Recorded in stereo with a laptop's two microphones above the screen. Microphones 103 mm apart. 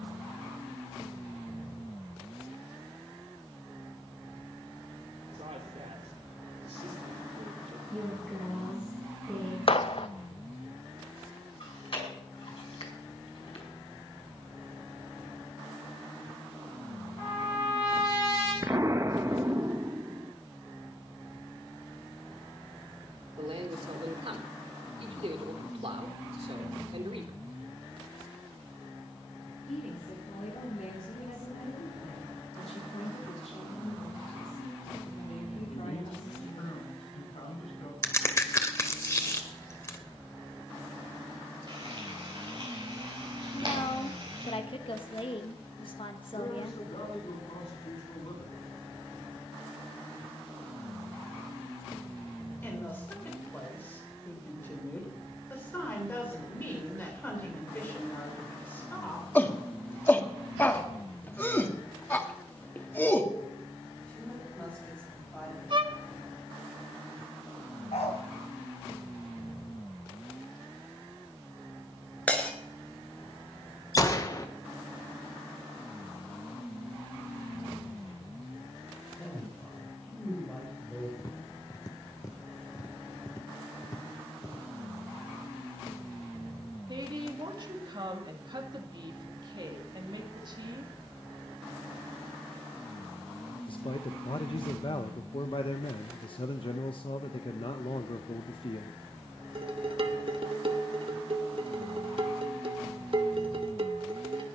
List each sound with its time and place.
5.3 s a man speaking: 75° right (ahead or behind), 3 m
7.9 s a woman speaking: centre (ahead or behind), 6.5 m
9.7 s a gunshot: 60° left (ahead or behind), 0.6 m
11.6 s chewing: 55° left (ahead or behind), 4.5 m
17.2 s a trumpet: 40° left (ahead or behind), 6.5 m
18.6 s an explosion: 30° right (ahead or behind), 0.5 m
23.4 s a man speaking: 60° right (ahead or behind), 3 m
29.7 s a woman speaking: 80° left, 3 m
35.7 s a man speaking: 80° left, 6.5 m
38.0 s a crack: 25° left (ahead or behind), 1.8 m
41.7 s frying: 45° right (ahead or behind), 5.5 m
43.5 s a woman speaking: 55° left (ahead or behind), 1.4 m
46.3 s a man speaking: 60° left (ahead or behind), 9.5 m
52.6 s a woman speaking: 20° left (ahead or behind), 3.5 m
59.4 s a shout: 15° left (ahead or behind), 2 m
64.1 s a woman speaking: 10° left (ahead or behind), 6.5 m
65.7 s a violin: 50° right (ahead or behind), 1.0 m
67.9 s a dog barking: 80° left, 3 m
72.3 s breaking glass: 15° left (ahead or behind), 1.7 m
74.0 s a gunshot: 35° left (ahead or behind), 1.0 m
79.2 s a man speaking: 10° left (ahead or behind), 3.5 m
81.2 s tapping: 35° left (ahead or behind), 1.6 m
86.9 s a woman speaking: 45° right (ahead or behind), 2.0 m
93.7 s a man speaking: 55° left (ahead or behind), 0.8 m
99.5 s dishes clattering: 50° right (ahead or behind), 0.9 m